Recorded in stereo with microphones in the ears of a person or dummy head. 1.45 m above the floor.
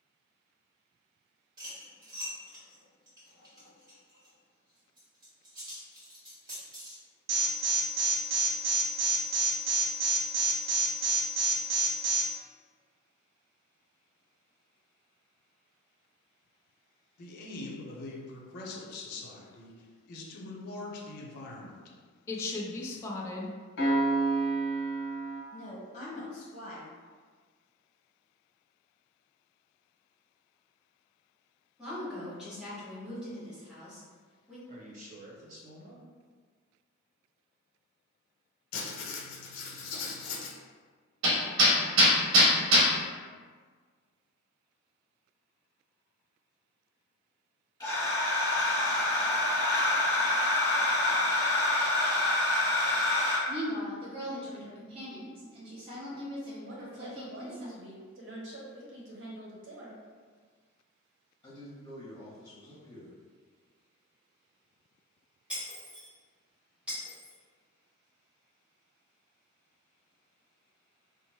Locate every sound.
1.6 s cutlery clinking: 20° right (ahead or behind), 1.3 m
7.3 s an alarm: 55° right (ahead or behind), 0.7 m
17.2 s a man speaking: 60° left (ahead or behind), 0.8 m
22.3 s a woman speaking: 20° left (ahead or behind), 0.5 m
23.8 s a piano: 65° left (ahead or behind), 1.0 m
25.5 s a woman speaking: 45° left (ahead or behind), 1.2 m
31.8 s a woman speaking: centre (ahead or behind), 1.4 m
34.7 s a man speaking: 45° right (ahead or behind), 0.8 m
38.7 s writing: 85° left, 0.8 m
41.2 s hammering: 70° right (ahead or behind), 0.8 m
47.8 s breathing: 15° left (ahead or behind), 1.1 m
53.5 s a woman speaking: 30° right (ahead or behind), 1.3 m
56.6 s a woman speaking: 65° right (ahead or behind), 0.7 m
61.4 s a man speaking: 25° left (ahead or behind), 1.7 m
65.5 s breaking glass: 5° right (ahead or behind), 1.7 m